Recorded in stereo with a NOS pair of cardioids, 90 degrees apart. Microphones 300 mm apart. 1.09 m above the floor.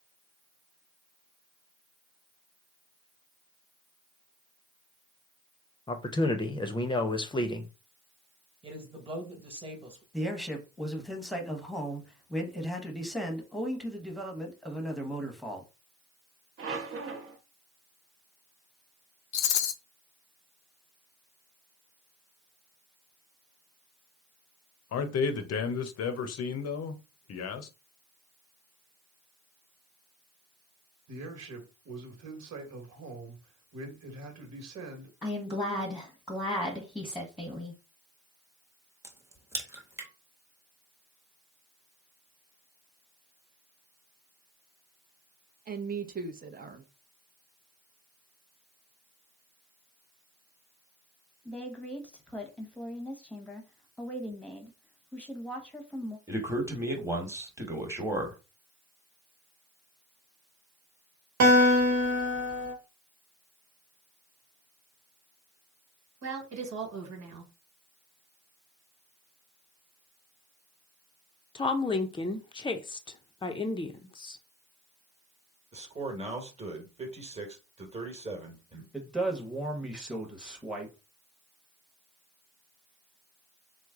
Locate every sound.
5.9 s a man speaking: 15° left, 0.7 m
8.6 s a woman speaking: 20° right, 1.4 m
10.1 s a man speaking: straight ahead, 1.0 m
16.6 s a squeak: 45° right, 0.9 m
19.3 s a rattle: 70° left, 0.5 m
24.9 s a man speaking: 55° left, 0.7 m
31.1 s a man speaking: 60° right, 1.3 m
35.2 s a woman speaking: straight ahead, 1.1 m
39.0 s a crack: 10° right, 0.9 m
45.7 s a woman speaking: 30° right, 0.7 m
51.5 s a woman speaking: 5° left, 1.0 m
56.3 s a man speaking: 10° right, 1.2 m
61.4 s a guitar: 65° right, 1.3 m
66.2 s a woman speaking: 65° right, 1.5 m
71.5 s a woman speaking: 15° left, 0.5 m
75.7 s a man speaking: 20° right, 1.3 m
78.9 s a man speaking: 5° right, 1.0 m